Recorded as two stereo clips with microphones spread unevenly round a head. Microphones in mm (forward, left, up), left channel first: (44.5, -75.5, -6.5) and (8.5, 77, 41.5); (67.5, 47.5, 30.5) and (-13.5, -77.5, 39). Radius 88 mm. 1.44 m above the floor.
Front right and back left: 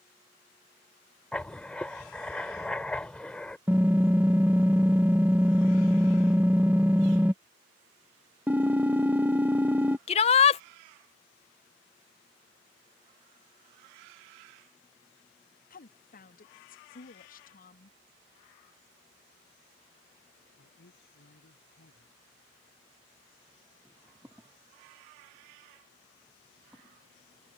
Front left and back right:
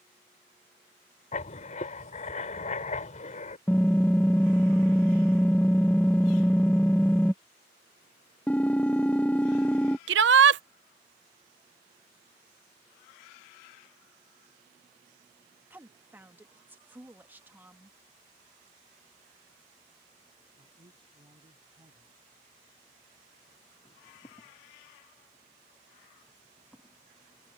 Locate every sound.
1.3 s writing: 20° left
3.7 s typing on a keyboard: 140° left
10.1 s a shout: 140° right
15.7 s a woman speaking: 45° right
20.6 s a man speaking: 65° right
23.9 s footsteps: 65° left; by 26.9 s 165° left